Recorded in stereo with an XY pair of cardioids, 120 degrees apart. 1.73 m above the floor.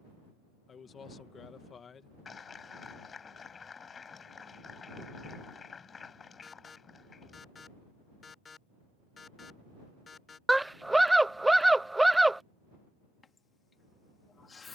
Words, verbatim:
I was also gratified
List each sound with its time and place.
0.7 s a man speaking: 35° left
2.2 s a clap: 30° left
6.4 s an alarm: 30° left
10.5 s a scream: 10° right
13.2 s a running tap: 30° left